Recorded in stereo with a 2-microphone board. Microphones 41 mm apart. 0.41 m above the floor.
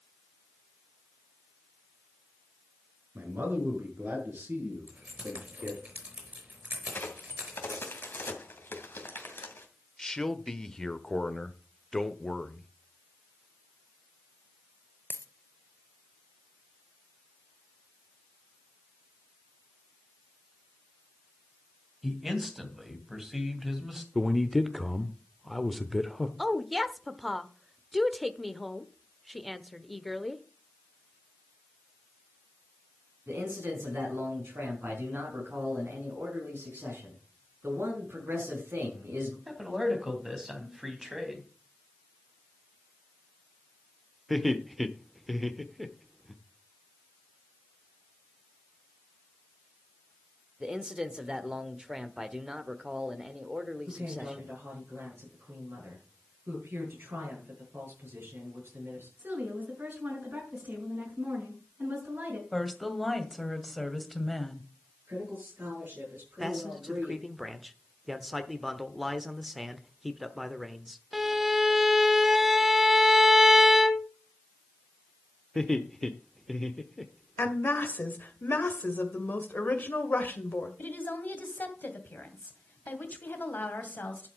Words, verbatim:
My mother will be glad to see you. Thank you, Kit. She'll be here, Coroner. Don't worry. He instantly perceived his mistake. But when he did come, I was a bit hooked. Oh, yes, Papa. Do take me home, she answered eagerly. The incidents of that long tramp I do not recall in any orderly succession. The one progressive thing is... I have an article of this on free trade. The incidents of that long tramp I do not recall in any orderly Hussein succession. Hussein a haughty glance at the Queen Mother, who appeared to triumph at the false position in which the minister... Sylvia was the first one at the breakfast table the next morning, and was delighted. First the lights are of service to man. Critical scholarship is pretty Fastened well to the creeping branch, the unsightly bundle lies on the sand, heaped up by the rains. And masses, masses of the most original Russian-born. But it is only a deceptive appearance, by which we have allowed ourselves to...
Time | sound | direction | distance
3.1 | a man speaking | 75° right (ahead or behind) | 5 m
4.9 | keys jangling | 45° right (ahead or behind) | 5 m
6.9 | a crack | 65° left (ahead or behind) | 2.5 m
10.0 | a man speaking | 15° left (ahead or behind) | 1.0 m
15.1 | a dropped coin | 60° left (ahead or behind) | 0.6 m
22.0 | a man speaking | 10° right (ahead or behind) | 2.5 m
24.1 | a man speaking | centre (ahead or behind) | 0.8 m
26.4 | a woman speaking | centre (ahead or behind) | 0.9 m
33.3 | a man speaking | 70° right (ahead or behind) | 5.5 m
39.5 | a man speaking | 15° right (ahead or behind) | 3.5 m
44.3 | laughter | centre (ahead or behind) | 1.1 m
50.6 | a man speaking | 25° right (ahead or behind) | 1.1 m
53.9 | a woman speaking | 80° right | 7 m
59.2 | a woman speaking | 55° right (ahead or behind) | 5.5 m
62.5 | a woman speaking | 5° left (ahead or behind) | 1.8 m
65.1 | a woman speaking | 80° right | 7.5 m
66.4 | a man speaking | 5° right (ahead or behind) | 0.9 m
71.1 | a violin | 10° right (ahead or behind) | 0.9 m
75.5 | laughter | 20° left (ahead or behind) | 0.8 m
77.4 | a woman speaking | 50° left (ahead or behind) | 1.8 m
80.8 | a woman speaking | 50° left (ahead or behind) | 2 m